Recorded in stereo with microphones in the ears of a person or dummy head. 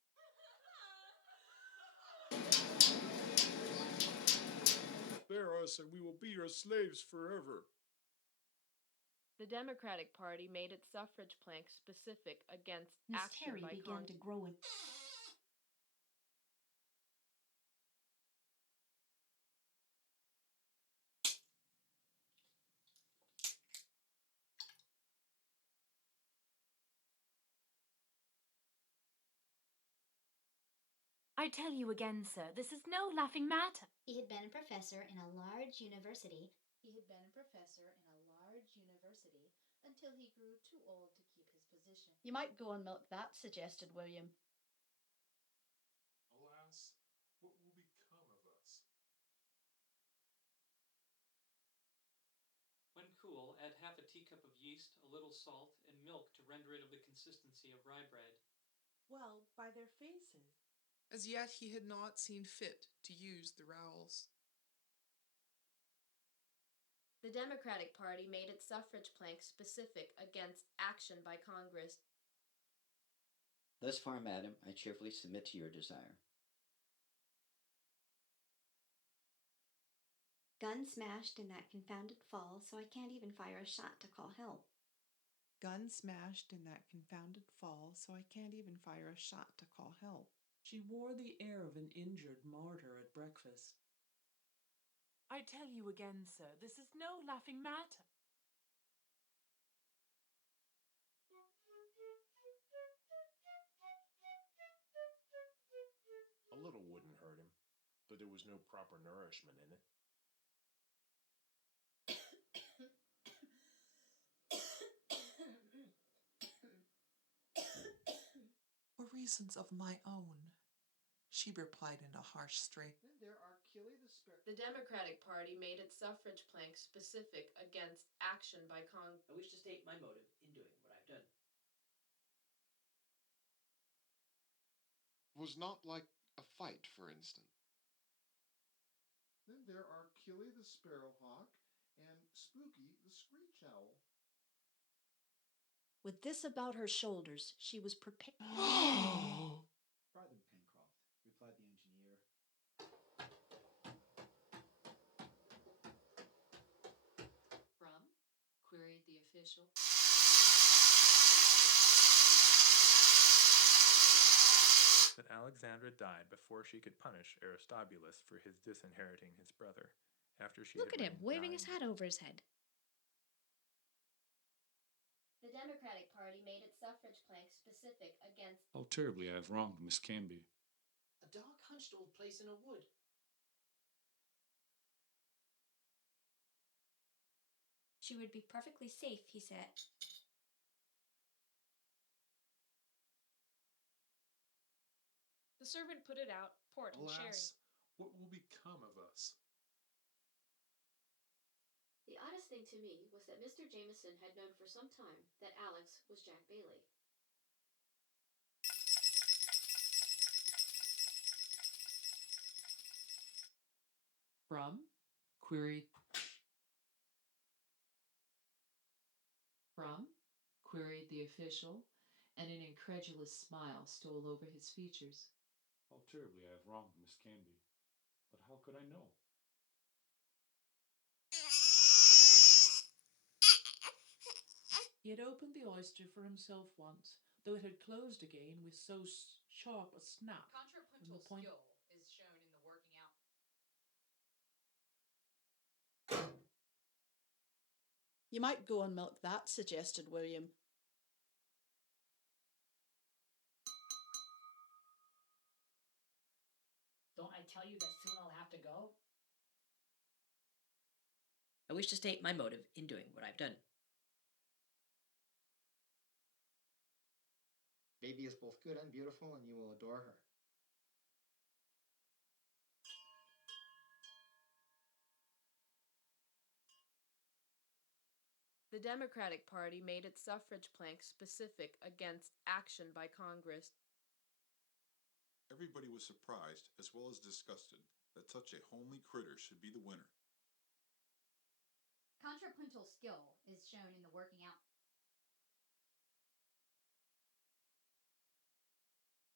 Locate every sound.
0.2 s laughter: 70° right (ahead or behind), 3.5 m; by 3.3 s 75° right (ahead or behind), 4 m
2.3 s knocking: 75° left (ahead or behind), 1.3 m
5.3 s a man speaking: 45° left (ahead or behind), 0.6 m
9.4 s a woman speaking: 10° right (ahead or behind), 0.5 m
13.1 s a woman speaking: 10° right (ahead or behind), 1.1 m
14.6 s a cupboard door: 75° right (ahead or behind), 4 m
21.2 s a crack: 25° right (ahead or behind), 2 m
24.6 s a splash: 80° left, 2.5 m
31.4 s a woman speaking: 10° right (ahead or behind), 0.5 m
34.1 s a woman speaking: 60° left (ahead or behind), 1.4 m
36.8 s a woman speaking: 75° right (ahead or behind), 5 m
42.2 s a woman speaking: 5° right (ahead or behind), 1.0 m
46.3 s a man speaking: 75° right (ahead or behind), 5 m
53.0 s a man speaking: 30° left (ahead or behind), 3 m
59.1 s a woman speaking: 25° right (ahead or behind), 1.9 m
61.1 s a woman speaking: 50° left (ahead or behind), 0.7 m
67.2 s a woman speaking: 65° left (ahead or behind), 1.3 m
73.8 s a man speaking: 25° left (ahead or behind), 1.2 m
80.6 s a woman speaking: 5° right (ahead or behind), 1.8 m
85.6 s a woman speaking: 50° left (ahead or behind), 0.7 m
90.7 s a woman speaking: 50° right (ahead or behind), 1.3 m
95.3 s a woman speaking: 10° right (ahead or behind), 0.6 m
101.3 s a flute: 70° right (ahead or behind), 5.5 m
106.5 s a man speaking: 25° right (ahead or behind), 1.0 m
112.1 s a cough: 70° right (ahead or behind), 5.5 m
119.0 s a woman speaking: 75° right (ahead or behind), 0.9 m
123.0 s a man speaking: 10° right (ahead or behind), 2 m
124.5 s a woman speaking: 75° right (ahead or behind), 2.5 m
129.3 s a man speaking: 55° right (ahead or behind), 3.5 m
135.3 s a man speaking: 5° left (ahead or behind), 0.8 m
139.5 s a man speaking: 65° left (ahead or behind), 1.7 m
146.0 s a woman speaking: centre (ahead or behind), 0.8 m
148.4 s a gasp: 20° left (ahead or behind), 0.6 m
150.1 s a man speaking: 50° right (ahead or behind), 1.9 m
152.8 s running footsteps: 20° right (ahead or behind), 3 m; by 157.6 s 75° right (ahead or behind), 5 m
157.8 s a woman speaking: 75° left (ahead or behind), 3 m
159.8 s a drill: 70° right (ahead or behind), 3.5 m
165.2 s a man speaking: 55° left (ahead or behind), 0.5 m
170.8 s a woman speaking: 50° left (ahead or behind), 0.6 m
175.4 s a woman speaking: 35° right (ahead or behind), 3 m
178.7 s a man speaking: 60° right (ahead or behind), 0.5 m
181.2 s a man speaking: 90° right, 3.5 m
188.0 s a woman speaking: 55° left (ahead or behind), 1.6 m
189.8 s a dropped coin: 80° right, 5 m
195.6 s a woman speaking: 50° left (ahead or behind), 0.9 m
196.9 s a man speaking: 65° right (ahead or behind), 1.2 m
202.1 s a woman speaking: 50° right (ahead or behind), 3 m
208.6 s keys jangling: 65° left (ahead or behind), 0.6 m
214.5 s a woman speaking: 55° right (ahead or behind), 0.6 m
215.9 s a crack: 75° left (ahead or behind), 2.0 m
219.8 s a woman speaking: 75° right (ahead or behind), 1.1 m
225.9 s a man speaking: 10° left (ahead or behind), 1.4 m
231.3 s a baby crying: 65° left (ahead or behind), 0.5 m
235.0 s a woman speaking: 50° right (ahead or behind), 1.5 m
240.5 s a woman speaking: 85° right, 5 m
246.1 s a door slam: 35° right (ahead or behind), 3 m
248.3 s a woman speaking: 30° left (ahead or behind), 0.6 m
253.7 s a clink: 80° right, 0.8 m
257.2 s a man speaking: 70° left (ahead or behind), 3 m
261.7 s a man speaking: 50° left (ahead or behind), 0.8 m
268.0 s a man speaking: 55° right (ahead or behind), 2 m
272.8 s a chime: 65° right (ahead or behind), 5.5 m
278.7 s a woman speaking: 50° left (ahead or behind), 0.5 m
285.5 s a man speaking: 75° left (ahead or behind), 0.9 m
292.2 s a woman speaking: 70° right (ahead or behind), 1.1 m